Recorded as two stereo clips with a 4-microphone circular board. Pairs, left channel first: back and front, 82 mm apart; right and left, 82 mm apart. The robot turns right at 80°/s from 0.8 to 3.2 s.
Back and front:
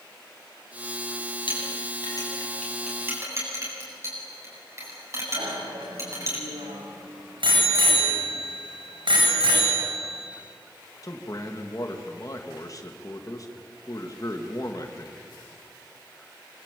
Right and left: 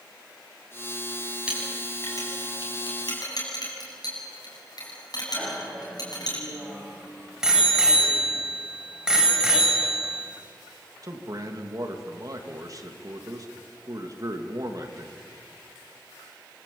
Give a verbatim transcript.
Some bran and water for my horse, said Porthos, for it is very warm, I think.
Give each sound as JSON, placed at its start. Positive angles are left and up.
{"t": 1.5, "sound": "a clink", "azimuth_deg": 165, "distance_m": 8.5}
{"t": 5.4, "sound": "a bicycle bell", "azimuth_deg": 10, "distance_m": 7.0}
{"t": 11.0, "sound": "a man speaking", "azimuth_deg": 135, "distance_m": 2.5}